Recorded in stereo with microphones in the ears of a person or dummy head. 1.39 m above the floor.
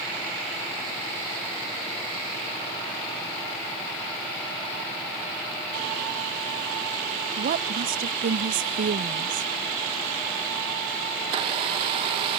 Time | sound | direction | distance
7.4 | a woman speaking | 40° right (ahead or behind) | ?
11.2 | a blender | 35° right (ahead or behind) | ?